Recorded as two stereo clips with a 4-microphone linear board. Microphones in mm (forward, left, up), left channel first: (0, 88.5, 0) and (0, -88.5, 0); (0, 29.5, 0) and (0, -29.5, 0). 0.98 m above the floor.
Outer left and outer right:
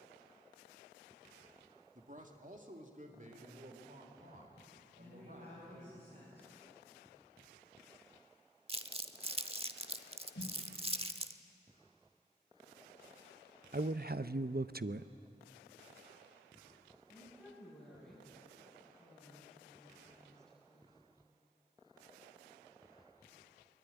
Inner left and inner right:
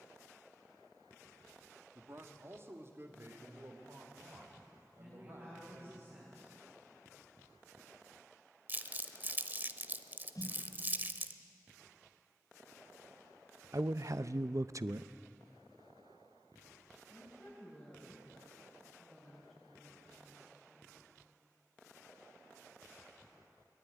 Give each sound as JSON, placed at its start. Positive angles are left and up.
{"t": 1.9, "sound": "a man speaking", "side_deg": -45, "distance_m": 1.7}
{"t": 5.0, "sound": "a woman speaking", "side_deg": -50, "distance_m": 8.0}
{"t": 8.7, "sound": "crumpling", "side_deg": -30, "distance_m": 0.9}
{"t": 10.3, "sound": "a snare drum", "side_deg": 85, "distance_m": 2.5}
{"t": 13.7, "sound": "a man speaking", "side_deg": -55, "distance_m": 0.6}
{"t": 17.1, "sound": "a woman speaking", "side_deg": 0, "distance_m": 9.5}